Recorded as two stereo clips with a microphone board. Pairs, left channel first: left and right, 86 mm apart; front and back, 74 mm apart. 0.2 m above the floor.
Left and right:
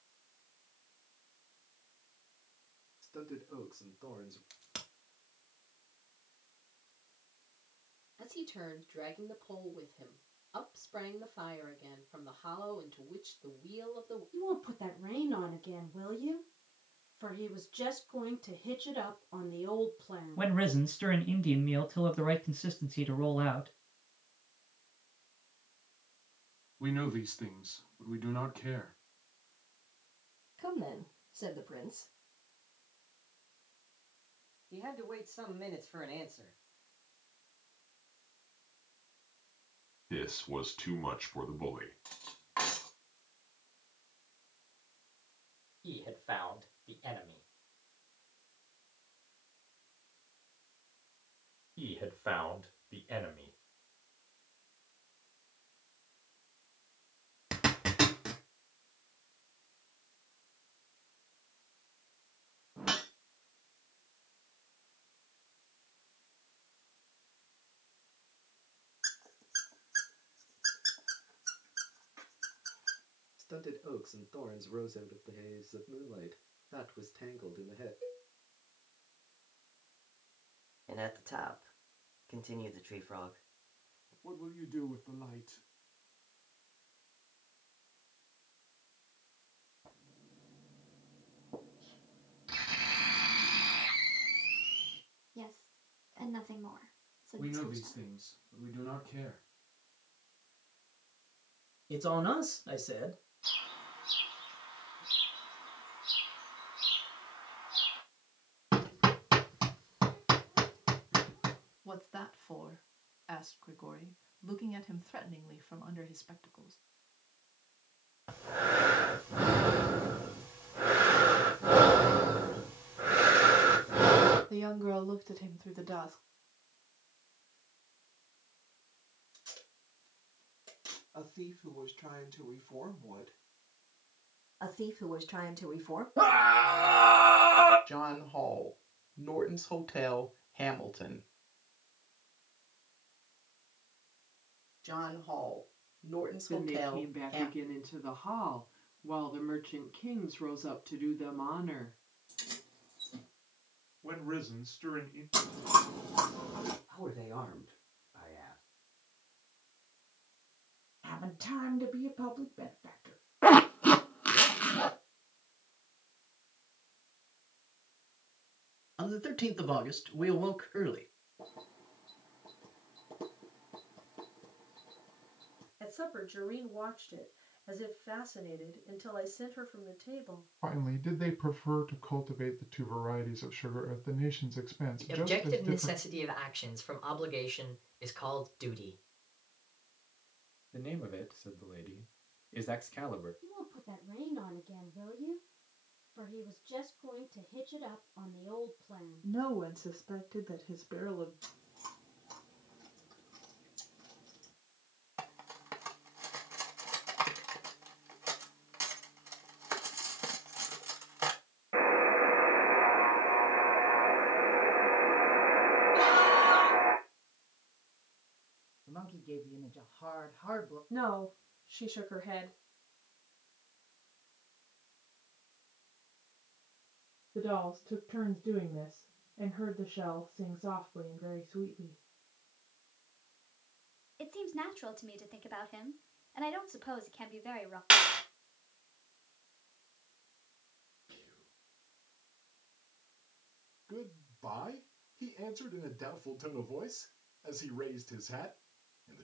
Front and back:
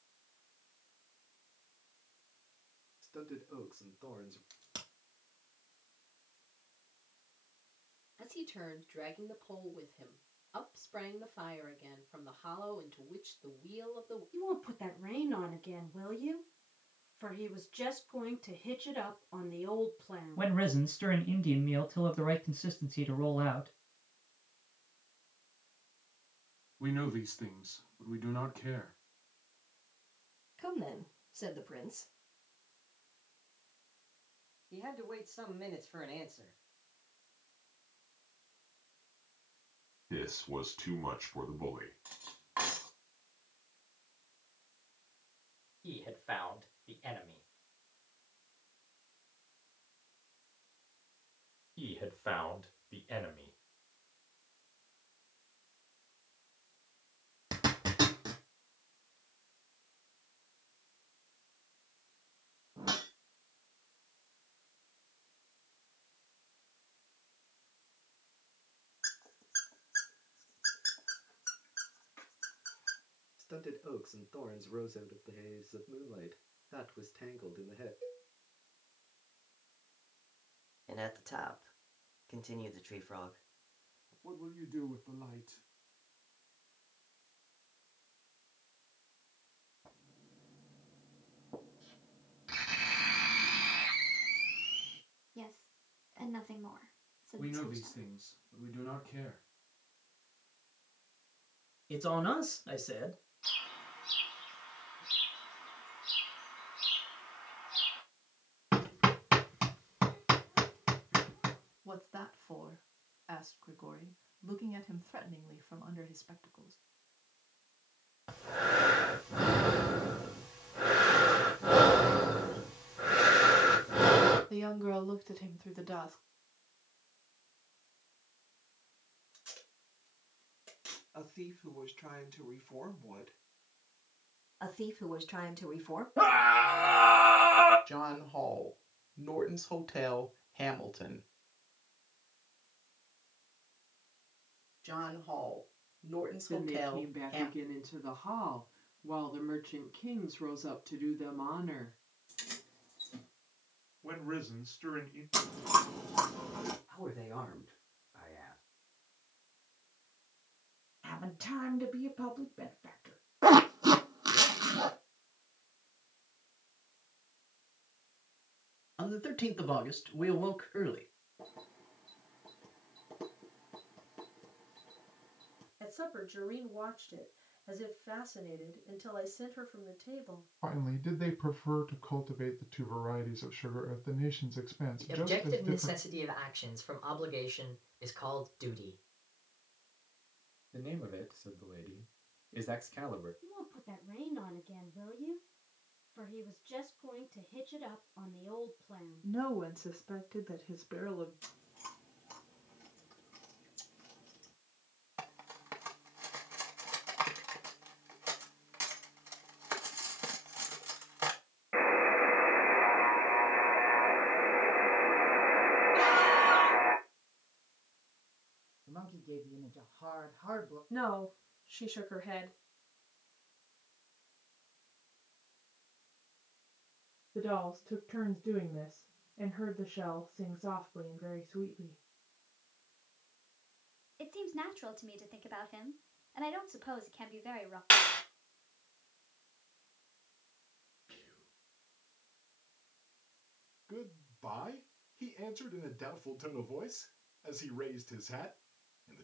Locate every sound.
3.0 s a man speaking: 130° right, 2 m; by 4.4 s 105° right, 2.5 m
4.5 s a crack: 175° right, 1.3 m
8.2 s a woman speaking: 115° right, 3.5 m
14.3 s a woman speaking: 105° right, 4 m
20.4 s a man speaking: 35° left, 1.7 m
26.8 s a man speaking: 150° right, 1.5 m
30.6 s a woman speaking: 85° right, 3 m
34.7 s a man speaking: 110° right, 1.3 m
40.1 s a man speaking: 155° left, 2 m
42.0 s cutlery clinking: 150° left, 0.8 m
45.8 s a man speaking: 110° right, 3 m
51.8 s a man speaking: 80° right, 1.1 m
57.5 s a zipper: 170° right, 1.3 m
62.8 s a whoosh: 175° right, 0.7 m
69.0 s a squeak: 50° right, 0.9 m
73.4 s a man speaking: 110° right, 1.8 m
78.0 s a cowbell: 145° right, 1.7 m
80.9 s a man speaking: 85° right, 1.1 m
84.2 s a man speaking: 140° left, 1.6 m
89.8 s writing: 100° right, 3 m
95.3 s a woman speaking: 110° right, 2.0 m
97.4 s a man speaking: 95° right, 1.9 m
101.9 s a man speaking: 85° right, 2.5 m
103.4 s a bird: 95° right, 3.5 m
108.7 s hammering: 105° right, 4.5 m
111.8 s a woman speaking: 175° right, 1.3 m
118.3 s breathing: 115° right, 1.7 m
124.5 s a woman speaking: 85° right, 1.5 m
129.3 s tape being pulled: 105° right, 2.5 m
131.1 s a woman speaking: 105° right, 4 m
134.6 s a woman speaking: 85° right, 2 m
136.2 s a scream: 110° right, 4.5 m
137.9 s a woman speaking: 70° left, 1.1 m
144.8 s a woman speaking: 125° right, 2.5 m
146.5 s a woman speaking: 155° right, 2 m
152.3 s keys jangling: 105° right, 3 m
154.0 s a man speaking: 120° right, 2 m
155.3 s chewing: 90° right, 4 m
156.9 s a man speaking: 110° right, 2.5 m
161.0 s a woman speaking: 100° right, 3 m
163.4 s a zipper: 160° left, 0.5 m
169.0 s a man speaking: 30° right, 1.7 m
171.4 s keys jangling: 95° right, 3.5 m
175.8 s a woman speaking: 140° right, 2.5 m
180.6 s a man speaking: 35° left, 1.6 m
185.0 s a man speaking: 175° left, 1.6 m
190.7 s a man speaking: 155° left, 1.4 m
193.4 s a woman speaking: 95° right, 4.5 m
199.2 s a woman speaking: 105° right, 2 m
201.4 s chewing: 120° right, 4.5 m
205.2 s cutlery clinking: 135° right, 0.9 m
211.7 s a buzzer: 95° right, 2 m
215.9 s a scream: 100° right, 4 m
218.9 s a woman speaking: 145° left, 1.8 m
220.9 s a woman speaking: 90° right, 2.5 m
227.3 s a woman speaking: 85° right, 3 m
234.2 s a woman speaking: 140° left, 1.0 m
237.9 s a clap: 30° right, 0.8 m
241.1 s whispering: 90° right, 3 m
243.9 s a man speaking: 110° right, 2 m